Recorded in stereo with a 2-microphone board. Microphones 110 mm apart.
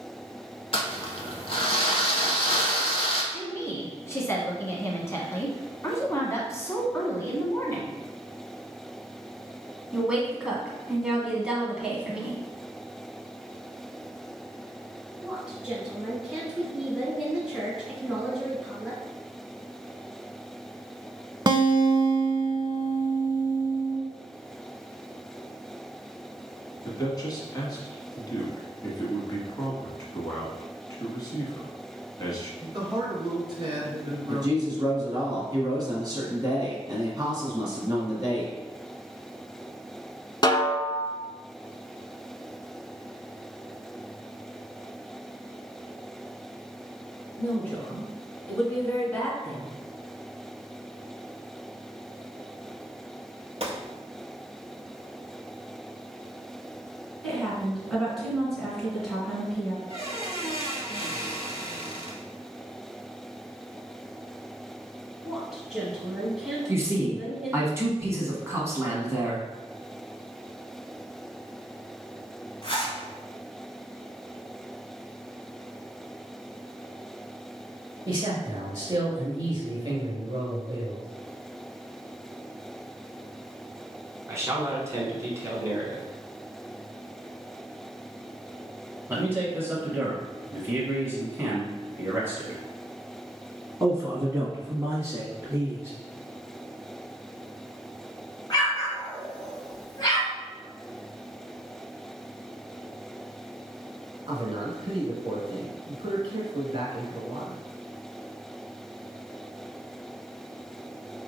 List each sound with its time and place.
0.7 s crumpling: 55° left (ahead or behind), 0.8 m
3.3 s a woman speaking: 25° left (ahead or behind), 1.1 m
9.9 s a woman speaking: 5° right (ahead or behind), 1.1 m
15.2 s a woman speaking: 5° right (ahead or behind), 1.6 m
21.5 s a guitar: 35° right (ahead or behind), 0.5 m
26.8 s a man speaking: 35° left (ahead or behind), 1.3 m
32.6 s a man speaking: 40° right (ahead or behind), 1.6 m
34.3 s a woman speaking: 35° right (ahead or behind), 1.6 m
40.4 s a snare drum: 40° left (ahead or behind), 0.5 m
47.4 s a woman speaking: 15° left (ahead or behind), 1.7 m
53.6 s a gunshot: 60° right (ahead or behind), 1.0 m
57.2 s a woman speaking: 5° left (ahead or behind), 1.8 m
59.9 s a squeak: 50° left (ahead or behind), 1.7 m
65.2 s a woman speaking: 5° right (ahead or behind), 1.0 m
66.7 s a man speaking: 25° right (ahead or behind), 1.2 m
72.6 s a zipper: 45° left (ahead or behind), 2 m
78.1 s a man speaking: 40° right (ahead or behind), 1.7 m
84.3 s a man speaking: 25° right (ahead or behind), 1.4 m
89.1 s a man speaking: 20° right (ahead or behind), 1.1 m
93.8 s a man speaking: 25° right (ahead or behind), 1.6 m
98.5 s an explosion: 35° left (ahead or behind), 1.5 m
104.3 s a man speaking: 50° right (ahead or behind), 1.6 m